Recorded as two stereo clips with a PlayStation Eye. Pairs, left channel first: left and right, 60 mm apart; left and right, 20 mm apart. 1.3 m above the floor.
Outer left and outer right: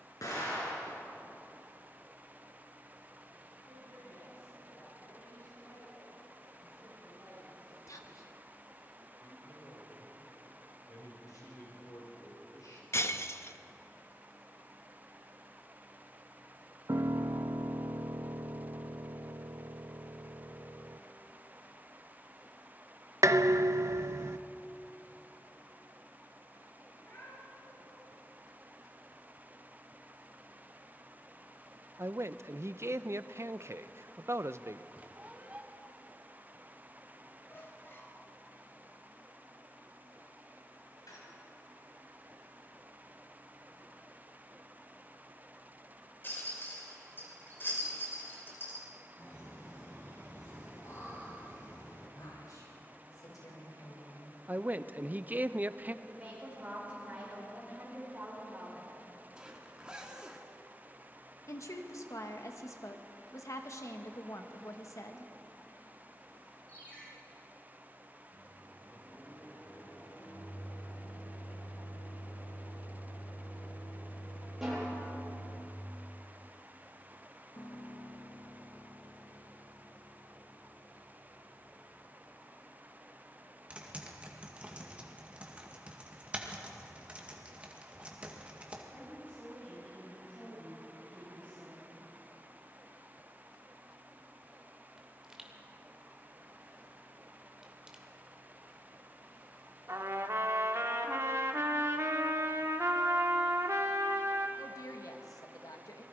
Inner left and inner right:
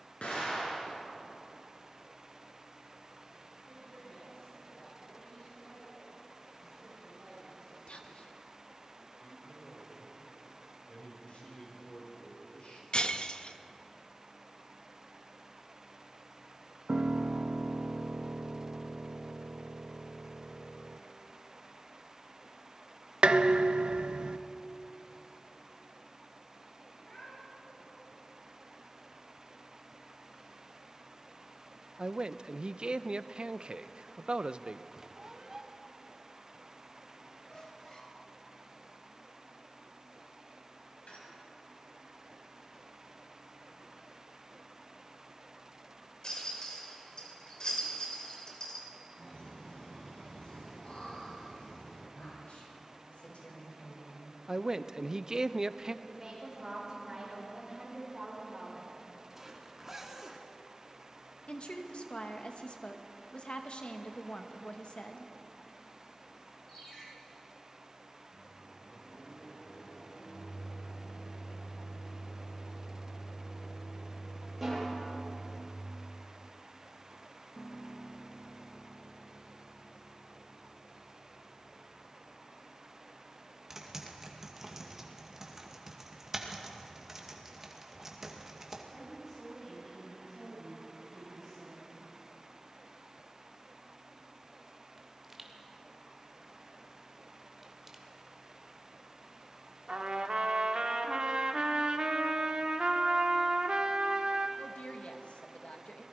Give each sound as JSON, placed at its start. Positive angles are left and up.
{"t": 0.2, "sound": "an explosion", "side_deg": 80, "distance_m": 8.0}
{"t": 3.6, "sound": "a woman speaking", "side_deg": 45, "distance_m": 10.0}
{"t": 7.9, "sound": "whispering", "side_deg": 65, "distance_m": 1.8}
{"t": 9.2, "sound": "a man speaking", "side_deg": 70, "distance_m": 5.5}
{"t": 12.9, "sound": "breaking glass", "side_deg": 50, "distance_m": 0.8}
{"t": 16.9, "sound": "a piano", "side_deg": -55, "distance_m": 0.6}
{"t": 23.2, "sound": "dishes clattering", "side_deg": -60, "distance_m": 0.6}
{"t": 26.9, "sound": "a cat meowing", "side_deg": 50, "distance_m": 7.5}
{"t": 32.0, "sound": "a man speaking", "side_deg": -50, "distance_m": 0.5}
{"t": 34.9, "sound": "a squeak", "side_deg": -25, "distance_m": 1.9}
{"t": 37.5, "sound": "a squeak", "side_deg": 40, "distance_m": 2.0}
{"t": 41.1, "sound": "a squeak", "side_deg": 85, "distance_m": 5.5}
{"t": 46.2, "sound": "a rattle", "side_deg": 35, "distance_m": 3.5}
{"t": 49.2, "sound": "laughter", "side_deg": 60, "distance_m": 9.5}
{"t": 52.2, "sound": "a woman speaking", "side_deg": 85, "distance_m": 7.0}
{"t": 54.5, "sound": "a man speaking", "side_deg": -30, "distance_m": 0.5}
{"t": 56.0, "sound": "a woman speaking", "side_deg": -25, "distance_m": 5.0}
{"t": 59.4, "sound": "a zipper", "side_deg": -15, "distance_m": 2.0}
{"t": 61.5, "sound": "a woman speaking", "side_deg": 60, "distance_m": 1.7}
{"t": 66.7, "sound": "a ringtone", "side_deg": 20, "distance_m": 9.0}
{"t": 68.3, "sound": "a microwave", "side_deg": 55, "distance_m": 5.5}
{"t": 74.6, "sound": "a snare drum", "side_deg": -5, "distance_m": 9.5}
{"t": 77.5, "sound": "a piano", "side_deg": 75, "distance_m": 2.5}
{"t": 83.7, "sound": "typing on a keyboard", "side_deg": -20, "distance_m": 2.0}
{"t": 88.9, "sound": "a woman speaking", "side_deg": 30, "distance_m": 9.5}
{"t": 95.0, "sound": "a pop", "side_deg": -15, "distance_m": 2.0}
{"t": 99.9, "sound": "a trumpet", "side_deg": -50, "distance_m": 1.4}
{"t": 104.6, "sound": "a woman speaking", "side_deg": 80, "distance_m": 1.9}